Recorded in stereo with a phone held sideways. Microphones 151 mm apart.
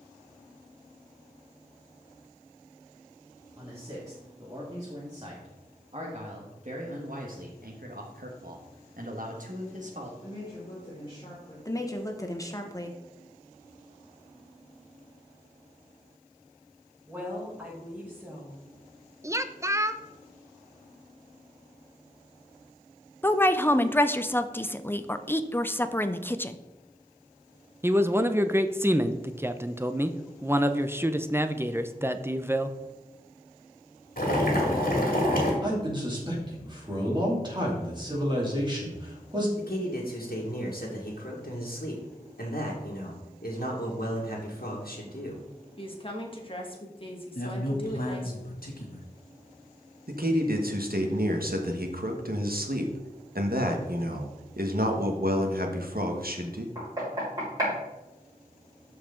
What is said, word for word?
On the sixth, the Ortleys were in sight. Argyle very unwisely anchored off Kirkwall and allowed two of his followers. The Major looked at him sharply. The Major looked at him sharply. Well, I believe so. Yatta! Go right home and dress yourself decently, or eat your supper in the kitchen. He was one of your great seamen, the captain told me, one of your shrewdest navigators, that D'Urville. I've been suspecting for a long time that civilization was... The Katydids who stayed near said that he croaked in his sleep, and that, you know, is not what well and happy frogs should do. He's coming to dress with Daisy, so I can do it. No plans in particular. The Katydids who stayed near said that he croaked in his sleep, and that, you know, is not what well and happy frogs should do.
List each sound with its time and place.
3.6 s a man speaking: 20° right (ahead or behind), 2.5 m; by 10.1 s 50° right (ahead or behind), 1.8 m
10.2 s a woman speaking: 35° left (ahead or behind), 3.5 m
11.7 s a woman speaking: 20° left (ahead or behind), 1.2 m
17.1 s a woman speaking: 15° right (ahead or behind), 5 m
19.2 s a woman speaking: 20° right (ahead or behind), 0.6 m
23.2 s a woman speaking: 15° left (ahead or behind), 0.5 m
27.8 s a man speaking: 15° right (ahead or behind), 0.6 m
34.2 s boiling: 70° left (ahead or behind), 2.5 m
35.6 s a man speaking: 30° right (ahead or behind), 2.5 m
39.6 s a man speaking: 80° left, 1.7 m
45.8 s a woman speaking: 35° left (ahead or behind), 1.5 m
47.4 s a man speaking: 75° left (ahead or behind), 2.5 m
50.1 s a man speaking: 80° right, 1.3 m
56.8 s knocking: 25° right (ahead or behind), 5 m